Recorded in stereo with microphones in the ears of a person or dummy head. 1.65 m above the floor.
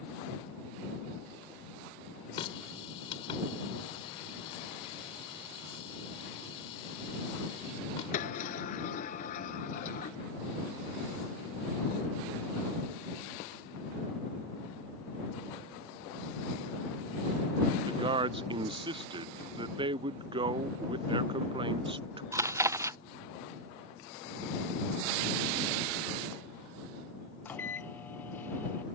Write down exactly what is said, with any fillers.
Guards insisted that they would go with their complaints to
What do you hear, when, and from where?
2.4 s a running tap: 35° left (ahead or behind)
8.1 s a sliding door: 50° left (ahead or behind)
17.9 s a man speaking: 30° right (ahead or behind)
22.3 s chewing: 15° right (ahead or behind)
27.4 s a microwave: 15° left (ahead or behind)